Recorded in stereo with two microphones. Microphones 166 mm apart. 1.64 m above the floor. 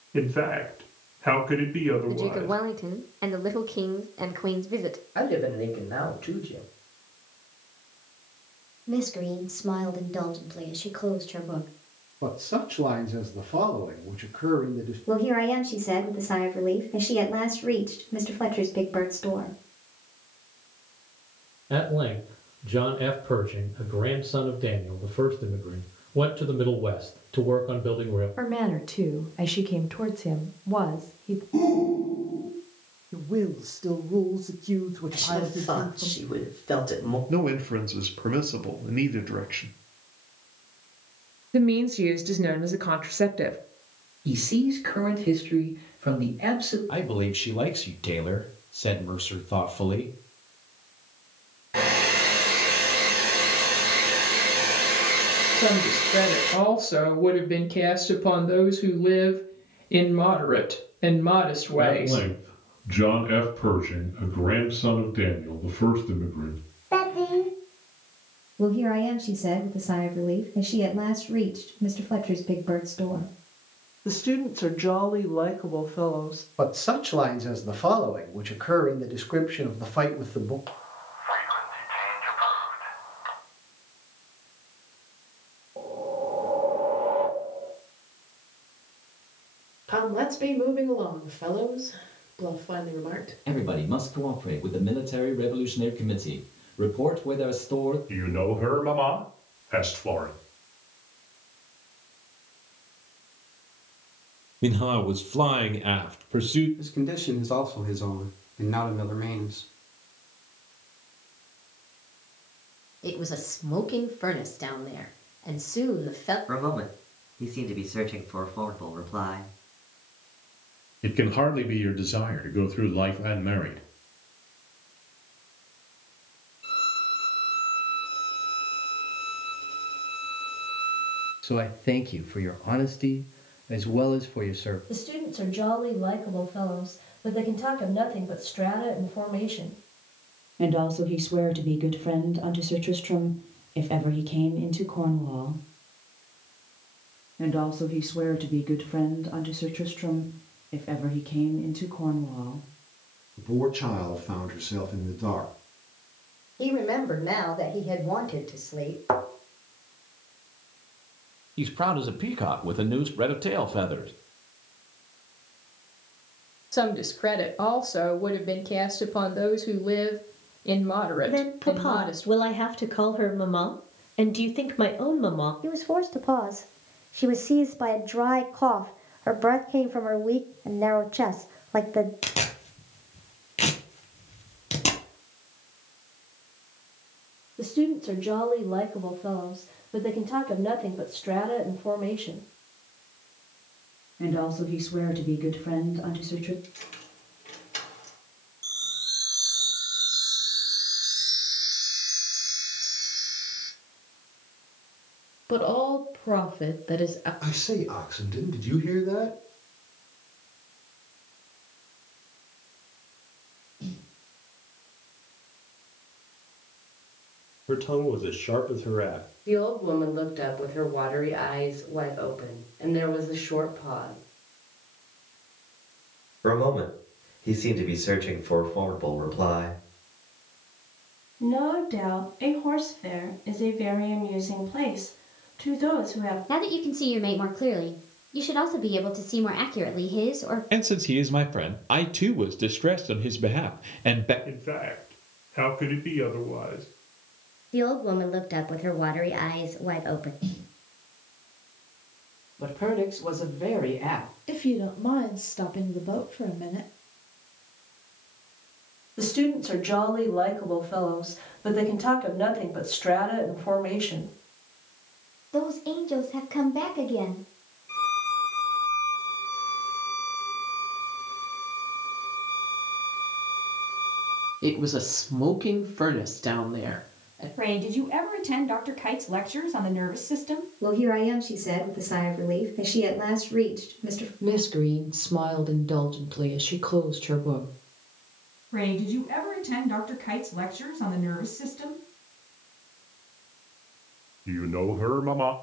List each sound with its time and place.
0.1 s a man speaking: 5° right (ahead or behind), 2.0 m
2.1 s a woman speaking: 20° right (ahead or behind), 0.5 m
5.2 s a man speaking: 85° left, 1.5 m
8.9 s a woman speaking: centre (ahead or behind), 1.2 m
12.2 s a man speaking: 60° right (ahead or behind), 0.8 m
15.1 s a woman speaking: 10° left (ahead or behind), 1.3 m
21.7 s a man speaking: 25° right (ahead or behind), 0.9 m
28.4 s a woman speaking: centre (ahead or behind), 0.9 m
31.5 s a shout: 25° left (ahead or behind), 1.7 m
33.1 s a man speaking: 20° right (ahead or behind), 0.5 m
35.1 s a man speaking: 25° left (ahead or behind), 1.5 m
37.3 s a man speaking: 60° right (ahead or behind), 0.8 m
41.5 s a woman speaking: 75° right (ahead or behind), 0.6 m
44.2 s a man speaking: 75° right (ahead or behind), 1.6 m
46.9 s a man speaking: 35° left (ahead or behind), 0.8 m
51.7 s a hair dryer: 75° right (ahead or behind), 1.3 m
55.5 s a woman speaking: 65° left (ahead or behind), 1.2 m
61.8 s a man speaking: 85° left, 2 m
66.9 s a child speaking: 10° left (ahead or behind), 0.6 m
68.6 s a woman speaking: 20° right (ahead or behind), 1.0 m
74.0 s a woman speaking: 10° left (ahead or behind), 0.8 m
76.6 s a man speaking: centre (ahead or behind), 1.3 m
80.7 s a man speaking: 20° left (ahead or behind), 1.7 m
85.8 s a whoosh: 40° right (ahead or behind), 0.6 m
89.9 s a woman speaking: 50° right (ahead or behind), 1.4 m
93.5 s a man speaking: 35° left (ahead or behind), 1.4 m
98.1 s a man speaking: 5° left (ahead or behind), 1.6 m
104.6 s a man speaking: 40° right (ahead or behind), 0.6 m
106.8 s a man speaking: 20° left (ahead or behind), 1.2 m
113.0 s a woman speaking: 20° left (ahead or behind), 1.1 m
116.5 s a man speaking: 5° right (ahead or behind), 2 m
121.0 s a man speaking: 65° left (ahead or behind), 0.8 m
126.6 s a violin: 30° left (ahead or behind), 0.6 m
131.4 s a man speaking: 65° left (ahead or behind), 0.6 m
134.9 s a woman speaking: 30° left (ahead or behind), 1.6 m
140.6 s a woman speaking: 35° right (ahead or behind), 0.8 m
147.4 s a woman speaking: 10° left (ahead or behind), 0.8 m
153.4 s a man speaking: 5° right (ahead or behind), 2 m
156.6 s a woman speaking: 25° left (ahead or behind), 1.5 m
159.1 s a thud: 25° right (ahead or behind), 1.3 m
161.6 s a man speaking: 30° right (ahead or behind), 0.6 m
166.7 s a woman speaking: 20° left (ahead or behind), 0.5 m
171.3 s a woman speaking: 40° left (ahead or behind), 0.7 m
175.6 s a woman speaking: 15° right (ahead or behind), 0.6 m
182.2 s tearing paper: 40° left (ahead or behind), 0.6 m
187.6 s a woman speaking: 5° right (ahead or behind), 0.8 m
194.2 s a woman speaking: 90° left, 1.8 m
196.6 s keys jangling: 45° left (ahead or behind), 1.3 m
198.6 s a chime: 20° right (ahead or behind), 0.5 m
205.5 s a woman speaking: 50° left (ahead or behind), 0.7 m
207.4 s a man speaking: 15° left (ahead or behind), 1.5 m
213.8 s a snare drum: 25° right (ahead or behind), 1.3 m
217.7 s a man speaking: 45° left (ahead or behind), 0.9 m
219.5 s a woman speaking: 80° left, 1.7 m
226.4 s a man speaking: 80° left, 1.6 m
231.4 s a woman speaking: 75° left (ahead or behind), 2 m
236.5 s a woman speaking: 20° left (ahead or behind), 0.9 m
240.7 s a man speaking: 45° right (ahead or behind), 0.5 m
244.4 s a man speaking: 60° left (ahead or behind), 1.4 m
247.7 s a woman speaking: 70° left (ahead or behind), 0.6 m
250.4 s a snare drum: 30° right (ahead or behind), 1.0 m
252.6 s a man speaking: 35° left (ahead or behind), 1.5 m
254.5 s a woman speaking: 50° left (ahead or behind), 0.7 m
259.2 s a woman speaking: 5° left (ahead or behind), 1.8 m
265.5 s a woman speaking: 25° left (ahead or behind), 1.1 m
267.9 s a violin: 15° left (ahead or behind), 0.5 m
274.6 s a woman speaking: 20° right (ahead or behind), 0.8 m
277.6 s a woman speaking: 45° right (ahead or behind), 1.1 m
280.8 s a woman speaking: 70° right (ahead or behind), 1.4 m
284.4 s a woman speaking: 30° right (ahead or behind), 0.9 m
288.7 s a woman speaking: 85° left, 2 m
294.5 s a man speaking: 15° right (ahead or behind), 0.6 m